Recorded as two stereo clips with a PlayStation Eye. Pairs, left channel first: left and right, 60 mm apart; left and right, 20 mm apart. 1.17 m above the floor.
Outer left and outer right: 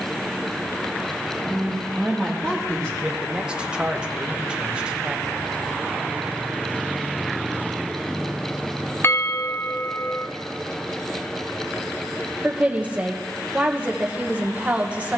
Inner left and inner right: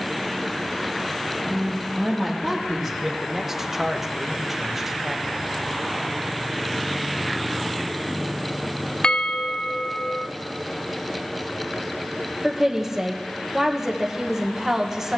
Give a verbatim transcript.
Please give the next charge waiting change to active. For pity's sake, why was it that he was impelled to such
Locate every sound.
1.4 s a woman speaking: 15° left (ahead or behind), 1.4 m; by 2.9 s 10° left (ahead or behind), 2.5 m
3.0 s a man speaking: 20° right (ahead or behind), 1.0 m
9.0 s a bell: 45° left (ahead or behind), 0.6 m
12.4 s a woman speaking: 25° right (ahead or behind), 1.2 m